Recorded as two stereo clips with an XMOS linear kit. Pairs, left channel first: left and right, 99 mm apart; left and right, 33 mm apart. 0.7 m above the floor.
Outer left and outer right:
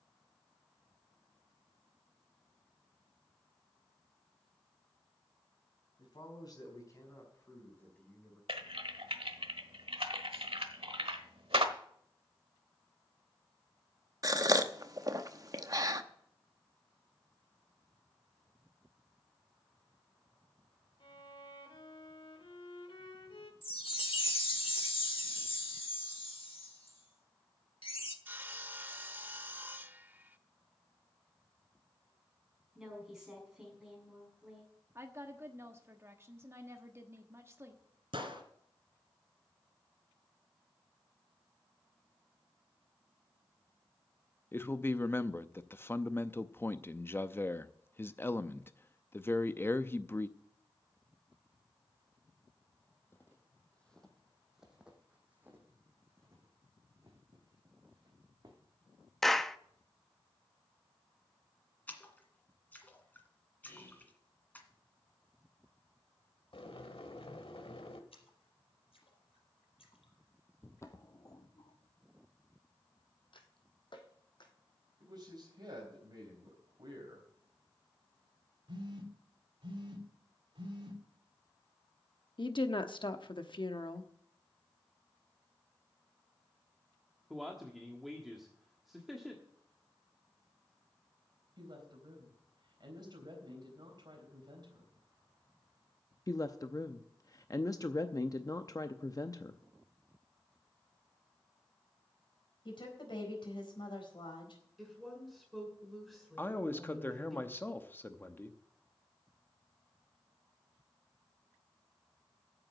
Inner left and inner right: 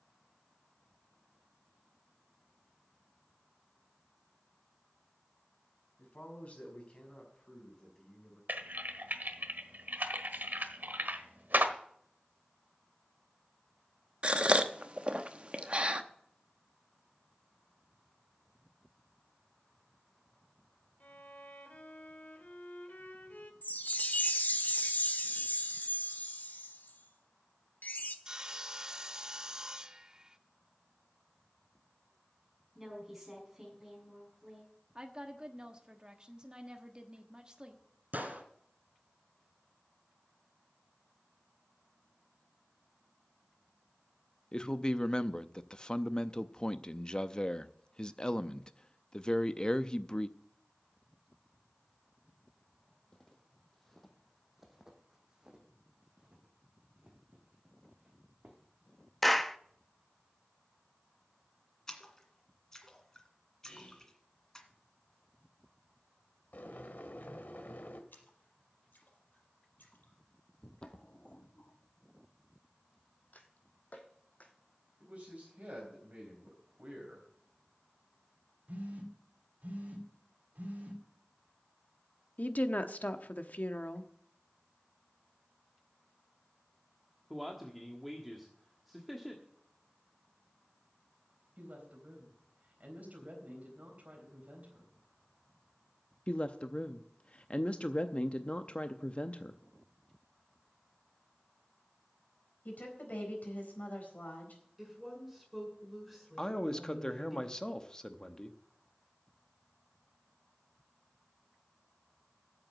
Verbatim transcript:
It follows that we cannot prove that the universe... No, he said faintly and mournfully. I've got a good nose for directions, and I never did need much sleep. It will be remembered that the fundamental point in Javert, his element, the very air he breathed, It was his head that made him look queer. You did not stop for the funeral. Who ought to be getting wages sufficient? He left the room, and Mister Redmayne did not try to prevent her. He left the room, and Mister Redmayne did not try to prevent her. He took the baby to his mother's lodge. If one spoke loosely... I always cut their hair myself, said Wendy.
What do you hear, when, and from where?
6.0 s a man speaking: 55° left (ahead or behind), 4.5 m; by 8.4 s 10° left (ahead or behind), 5 m
8.5 s typing on a keyboard: 75° right (ahead or behind), 1.2 m
14.2 s a gasp: 40° right (ahead or behind), 0.8 m
21.0 s a violin: 65° left (ahead or behind), 1.3 m
23.6 s a chime: 80° left, 1.2 m
28.2 s sawing: 20° right (ahead or behind), 0.5 m
32.8 s a woman speaking: 5° right (ahead or behind), 5 m
35.0 s a woman speaking: 25° right (ahead or behind), 1.3 m
38.1 s a gunshot: 70° right (ahead or behind), 1.8 m
44.5 s a man speaking: 25° left (ahead or behind), 0.5 m
53.1 s footsteps: 25° left (ahead or behind), 1.9 m; by 58.6 s 45° right (ahead or behind), 4.5 m
59.2 s a clap: 5° left (ahead or behind), 0.6 m
61.9 s a splash: 15° left (ahead or behind), 1.9 m
63.6 s whispering: 25° left (ahead or behind), 4 m
66.5 s boiling: 75° left (ahead or behind), 1.3 m
68.1 s a splash: 85° left, 5 m
70.6 s footsteps: 25° left (ahead or behind), 1.6 m; by 74.5 s 55° left (ahead or behind), 2.5 m
75.0 s a man speaking: 45° right (ahead or behind), 3.5 m
78.7 s a phone buzzing: 65° right (ahead or behind), 2.5 m
82.4 s a woman speaking: 60° left (ahead or behind), 0.9 m
87.3 s a man speaking: centre (ahead or behind), 1.4 m
91.6 s a woman speaking: 50° right (ahead or behind), 4 m
96.3 s a woman speaking: 40° left (ahead or behind), 0.6 m
102.7 s a woman speaking: 60° left (ahead or behind), 4.5 m
104.8 s a woman speaking: centre (ahead or behind), 6 m
106.4 s a man speaking: 25° left (ahead or behind), 0.9 m